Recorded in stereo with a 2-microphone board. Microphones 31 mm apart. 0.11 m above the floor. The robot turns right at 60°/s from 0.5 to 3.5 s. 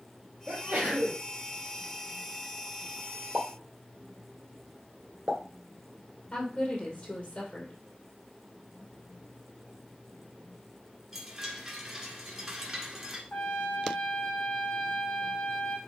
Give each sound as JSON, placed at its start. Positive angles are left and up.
{"t": 0.5, "sound": "a sneeze", "azimuth_deg": -90, "distance_m": 3.0}
{"t": 3.3, "sound": "a pop", "side_deg": -40, "distance_m": 1.7}
{"t": 6.3, "sound": "a woman speaking", "side_deg": 50, "distance_m": 3.0}
{"t": 11.1, "sound": "a chime", "side_deg": -5, "distance_m": 1.5}
{"t": 13.3, "sound": "a trumpet", "side_deg": 50, "distance_m": 5.5}